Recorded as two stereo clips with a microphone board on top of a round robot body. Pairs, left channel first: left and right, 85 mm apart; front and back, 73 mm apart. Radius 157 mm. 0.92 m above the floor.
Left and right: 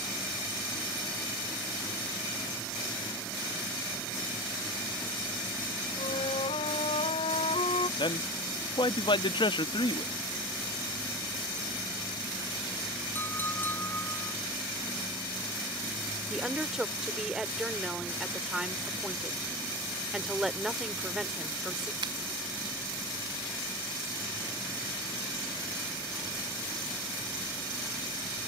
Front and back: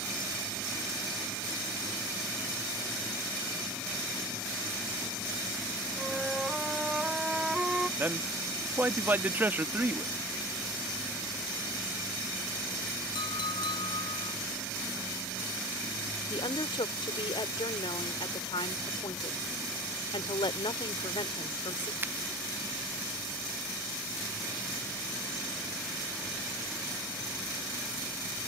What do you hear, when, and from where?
5.9 s a flute: 95° left
8.0 s a man speaking: 115° left
13.2 s a clink: 20° left
16.3 s a woman speaking: 5° right
22.0 s a finger snap: 120° right